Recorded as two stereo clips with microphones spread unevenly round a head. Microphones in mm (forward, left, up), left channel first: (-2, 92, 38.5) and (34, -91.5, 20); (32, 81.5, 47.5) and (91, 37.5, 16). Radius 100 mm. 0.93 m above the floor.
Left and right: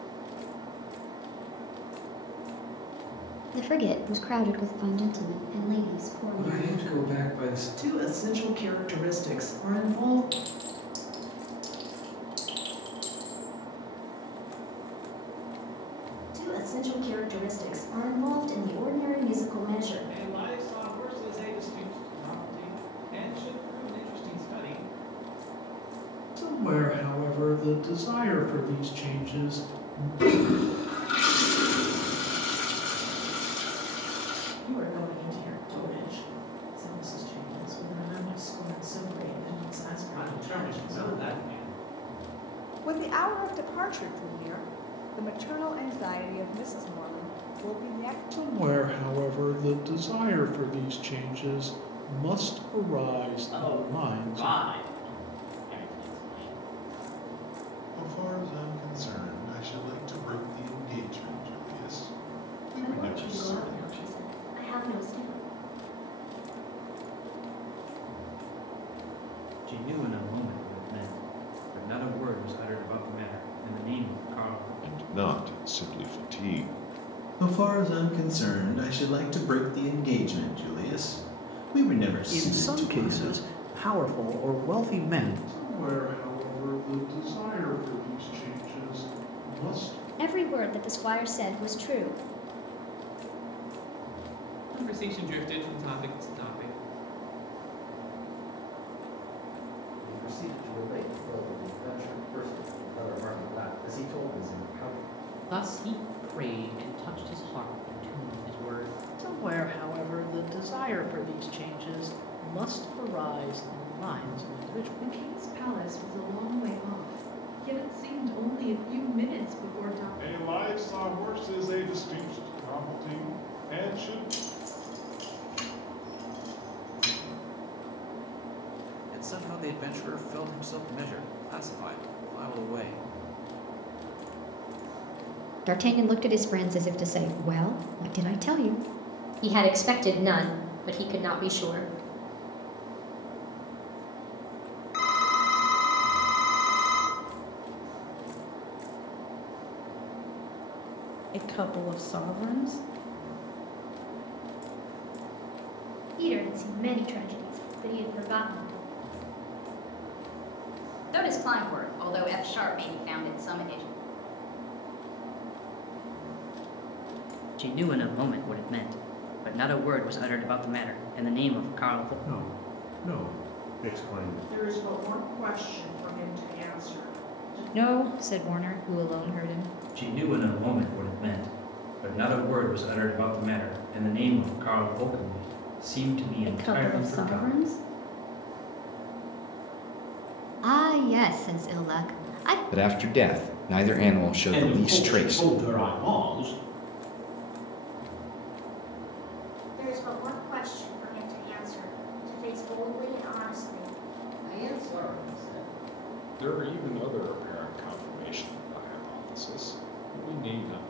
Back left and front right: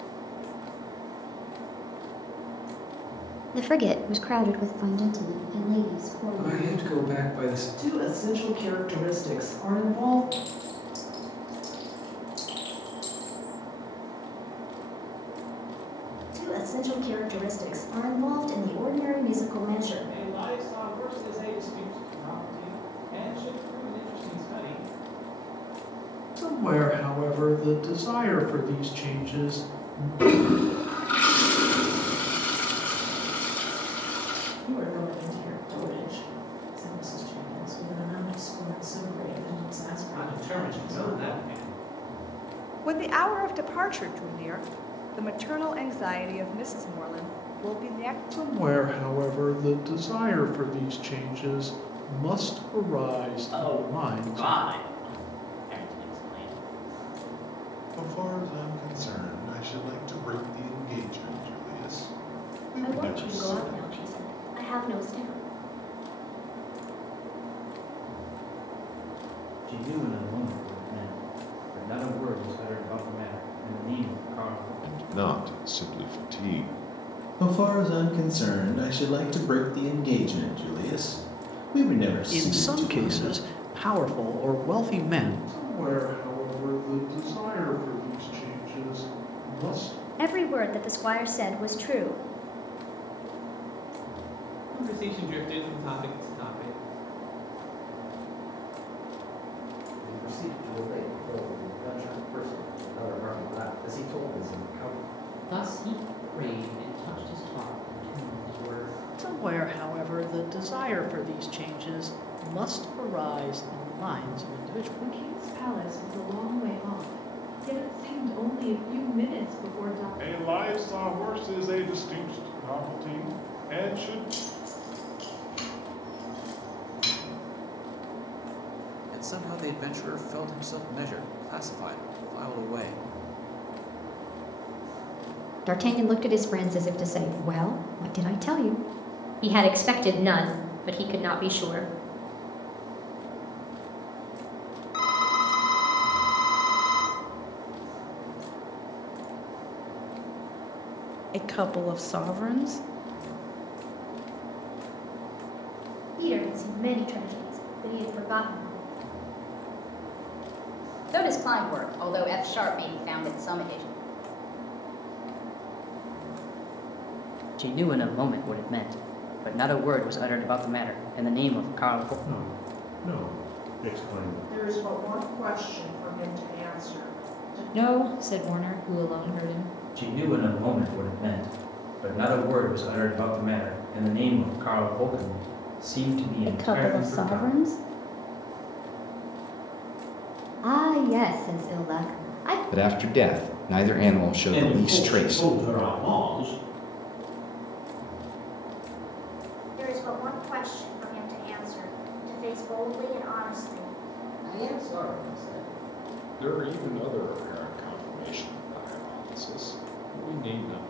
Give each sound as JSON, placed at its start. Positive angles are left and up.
{"t": 3.5, "sound": "a woman speaking", "azimuth_deg": 55, "distance_m": 0.8}
{"t": 6.4, "sound": "a man speaking", "azimuth_deg": 55, "distance_m": 2.5}
{"t": 7.8, "sound": "a woman speaking", "azimuth_deg": -100, "distance_m": 1.6}
{"t": 10.3, "sound": "a clink", "azimuth_deg": -145, "distance_m": 1.4}
{"t": 16.3, "sound": "a woman speaking", "azimuth_deg": -10, "distance_m": 1.6}
{"t": 20.1, "sound": "a man speaking", "azimuth_deg": -45, "distance_m": 1.3}
{"t": 26.4, "sound": "a man speaking", "azimuth_deg": 65, "distance_m": 3.0}
{"t": 30.2, "sound": "a toilet flushing", "azimuth_deg": 75, "distance_m": 1.2}
{"t": 34.6, "sound": "a woman speaking", "azimuth_deg": 10, "distance_m": 2.5}
{"t": 40.1, "sound": "a man speaking", "azimuth_deg": 30, "distance_m": 2.0}
{"t": 42.9, "sound": "a woman speaking", "azimuth_deg": 35, "distance_m": 0.8}
{"t": 48.3, "sound": "a man speaking", "azimuth_deg": -95, "distance_m": 0.8}
{"t": 53.5, "sound": "a man speaking", "azimuth_deg": 45, "distance_m": 2.5}
{"t": 58.0, "sound": "a man speaking", "azimuth_deg": 75, "distance_m": 1.7}
{"t": 62.8, "sound": "a woman speaking", "azimuth_deg": 60, "distance_m": 2.5}
{"t": 69.7, "sound": "a man speaking", "azimuth_deg": -85, "distance_m": 0.7}
{"t": 74.8, "sound": "a man speaking", "azimuth_deg": 145, "distance_m": 0.6}
{"t": 77.4, "sound": "a man speaking", "azimuth_deg": 115, "distance_m": 0.8}
{"t": 82.3, "sound": "a man speaking", "azimuth_deg": -25, "distance_m": 0.7}
{"t": 85.5, "sound": "a man speaking", "azimuth_deg": 15, "distance_m": 2.5}
{"t": 90.2, "sound": "a woman speaking", "azimuth_deg": 60, "distance_m": 0.8}
{"t": 94.7, "sound": "a man speaking", "azimuth_deg": -85, "distance_m": 1.2}
{"t": 100.0, "sound": "a man speaking", "azimuth_deg": 25, "distance_m": 3.0}
{"t": 105.5, "sound": "a man speaking", "azimuth_deg": -160, "distance_m": 0.9}
{"t": 109.2, "sound": "a man speaking", "azimuth_deg": 15, "distance_m": 1.0}
{"t": 115.0, "sound": "a woman speaking", "azimuth_deg": -100, "distance_m": 1.3}
{"t": 120.2, "sound": "a man speaking", "azimuth_deg": 30, "distance_m": 1.8}
{"t": 124.3, "sound": "keys jangling", "azimuth_deg": 180, "distance_m": 1.6}
{"t": 129.1, "sound": "a man speaking", "azimuth_deg": -5, "distance_m": 0.8}
{"t": 135.7, "sound": "a woman speaking", "azimuth_deg": -100, "distance_m": 0.6}
{"t": 139.4, "sound": "a woman speaking", "azimuth_deg": -20, "distance_m": 1.0}
{"t": 144.9, "sound": "a phone ringing", "azimuth_deg": 145, "distance_m": 0.9}
{"t": 151.3, "sound": "a woman speaking", "azimuth_deg": 35, "distance_m": 0.7}
{"t": 156.2, "sound": "a woman speaking", "azimuth_deg": -50, "distance_m": 1.2}
{"t": 161.1, "sound": "a woman speaking", "azimuth_deg": 95, "distance_m": 1.3}
{"t": 167.6, "sound": "a man speaking", "azimuth_deg": 95, "distance_m": 0.7}
{"t": 172.2, "sound": "a man speaking", "azimuth_deg": 175, "distance_m": 0.7}
{"t": 174.5, "sound": "a woman speaking", "azimuth_deg": -25, "distance_m": 1.8}
{"t": 177.7, "sound": "a woman speaking", "azimuth_deg": 155, "distance_m": 0.6}
{"t": 180.0, "sound": "a man speaking", "azimuth_deg": -35, "distance_m": 2.0}
{"t": 186.5, "sound": "a woman speaking", "azimuth_deg": 85, "distance_m": 0.5}
{"t": 190.6, "sound": "a woman speaking", "azimuth_deg": -95, "distance_m": 0.6}
{"t": 192.7, "sound": "a man speaking", "azimuth_deg": 160, "distance_m": 0.7}
{"t": 194.5, "sound": "a man speaking", "azimuth_deg": -170, "distance_m": 1.7}
{"t": 199.8, "sound": "a woman speaking", "azimuth_deg": 30, "distance_m": 3.0}
{"t": 204.4, "sound": "a man speaking", "azimuth_deg": -30, "distance_m": 2.0}
{"t": 206.4, "sound": "a man speaking", "azimuth_deg": 165, "distance_m": 0.9}